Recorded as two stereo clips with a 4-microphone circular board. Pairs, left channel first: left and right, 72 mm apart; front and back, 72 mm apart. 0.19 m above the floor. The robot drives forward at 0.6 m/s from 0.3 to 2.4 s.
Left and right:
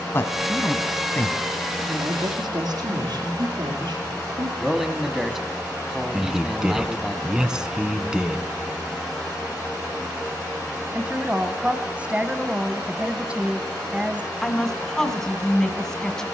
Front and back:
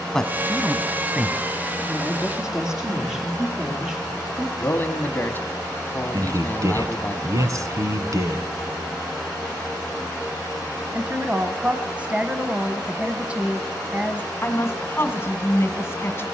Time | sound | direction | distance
0.1 | a man speaking | 75° left | 1.3 m
1.8 | a woman speaking | 90° right | 3.5 m
4.6 | a man speaking | 10° right | 1.1 m
6.1 | a man speaking | 165° right | 1.5 m
10.9 | a woman speaking | 135° right | 1.1 m
14.4 | a woman speaking | 10° left | 1.6 m